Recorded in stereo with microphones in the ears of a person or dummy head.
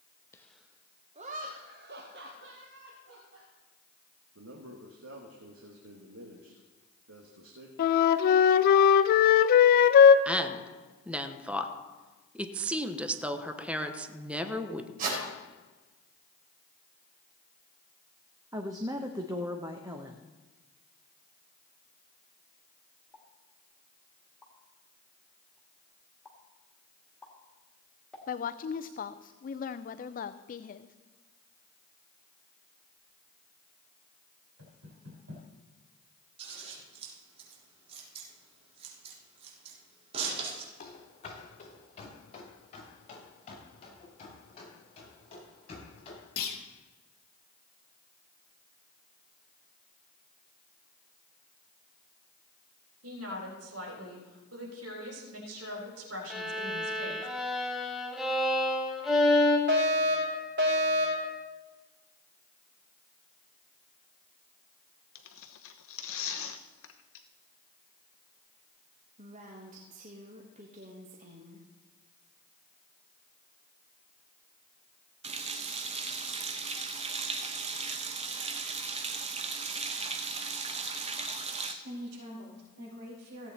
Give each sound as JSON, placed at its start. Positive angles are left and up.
{"t": 0.3, "sound": "laughter", "side_deg": 20, "distance_m": 0.8}
{"t": 4.3, "sound": "a man speaking", "side_deg": -85, "distance_m": 1.6}
{"t": 7.8, "sound": "a flute", "side_deg": 55, "distance_m": 0.6}
{"t": 10.2, "sound": "a woman speaking", "side_deg": -10, "distance_m": 0.8}
{"t": 15.0, "sound": "a whoosh", "side_deg": -55, "distance_m": 4.5}
{"t": 18.5, "sound": "a woman speaking", "side_deg": -15, "distance_m": 0.7}
{"t": 23.1, "sound": "a pop", "side_deg": 10, "distance_m": 1.8}
{"t": 28.3, "sound": "a woman speaking", "side_deg": 40, "distance_m": 0.6}
{"t": 34.6, "sound": "knocking", "side_deg": -75, "distance_m": 4.0}
{"t": 36.4, "sound": "scissors", "side_deg": -40, "distance_m": 4.0}
{"t": 40.8, "sound": "running footsteps", "side_deg": 45, "distance_m": 3.0}
{"t": 46.4, "sound": "a clunk", "side_deg": 60, "distance_m": 2.0}
{"t": 53.0, "sound": "a woman speaking", "side_deg": -85, "distance_m": 3.5}
{"t": 56.3, "sound": "a violin", "side_deg": 0, "distance_m": 1.7}
{"t": 59.7, "sound": "a fire alarm", "side_deg": -45, "distance_m": 2.5}
{"t": 65.2, "sound": "tearing paper", "side_deg": 70, "distance_m": 1.0}
{"t": 69.2, "sound": "a woman speaking", "side_deg": -35, "distance_m": 1.3}
{"t": 75.2, "sound": "a running tap", "side_deg": -30, "distance_m": 0.7}
{"t": 81.8, "sound": "a woman speaking", "side_deg": -70, "distance_m": 5.0}